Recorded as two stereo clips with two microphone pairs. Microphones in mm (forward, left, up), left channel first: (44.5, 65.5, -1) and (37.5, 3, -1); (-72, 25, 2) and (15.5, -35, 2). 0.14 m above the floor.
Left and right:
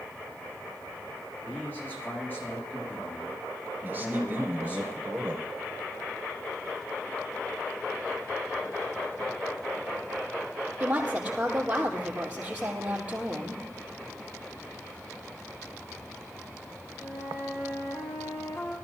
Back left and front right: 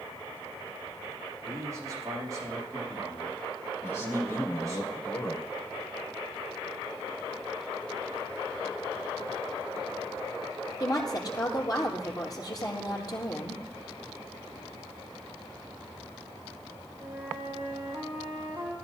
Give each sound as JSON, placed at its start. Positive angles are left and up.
{"t": 1.4, "sound": "a man speaking", "azimuth_deg": 25, "distance_m": 6.0}
{"t": 3.8, "sound": "a man speaking", "azimuth_deg": -150, "distance_m": 3.5}
{"t": 10.8, "sound": "a woman speaking", "azimuth_deg": -165, "distance_m": 3.5}
{"t": 17.0, "sound": "a flute", "azimuth_deg": 40, "distance_m": 4.5}